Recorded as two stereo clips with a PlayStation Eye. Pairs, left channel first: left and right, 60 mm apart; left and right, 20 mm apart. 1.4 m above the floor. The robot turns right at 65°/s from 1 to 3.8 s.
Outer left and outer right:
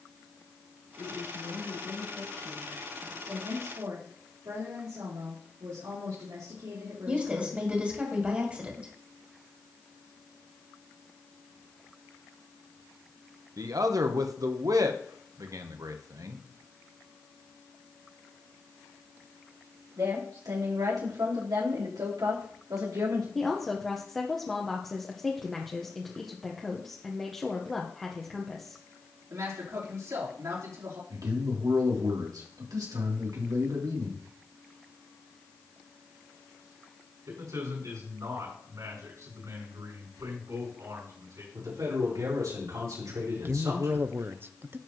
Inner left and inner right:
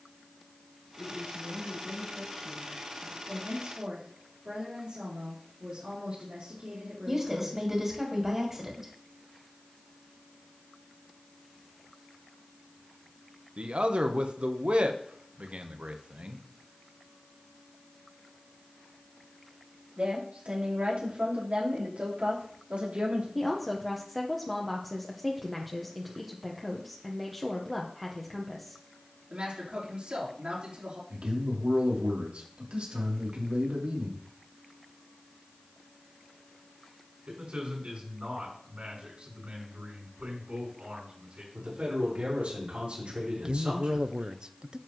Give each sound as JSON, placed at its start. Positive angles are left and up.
{"t": 1.0, "sound": "a woman speaking", "azimuth_deg": 60, "distance_m": 6.0}
{"t": 3.2, "sound": "a woman speaking", "azimuth_deg": -145, "distance_m": 4.0}
{"t": 7.1, "sound": "a woman speaking", "side_deg": -25, "distance_m": 2.5}
{"t": 13.6, "sound": "a man speaking", "side_deg": -70, "distance_m": 1.0}
{"t": 20.0, "sound": "a woman speaking", "side_deg": -85, "distance_m": 4.0}
{"t": 23.4, "sound": "a woman speaking", "side_deg": 0, "distance_m": 1.0}
{"t": 29.3, "sound": "a man speaking", "side_deg": -65, "distance_m": 4.0}
{"t": 31.1, "sound": "a man speaking", "side_deg": -85, "distance_m": 3.0}
{"t": 37.3, "sound": "a man speaking", "side_deg": -65, "distance_m": 6.0}
{"t": 41.5, "sound": "a man speaking", "side_deg": -75, "distance_m": 5.0}
{"t": 43.4, "sound": "a man speaking", "side_deg": -35, "distance_m": 0.6}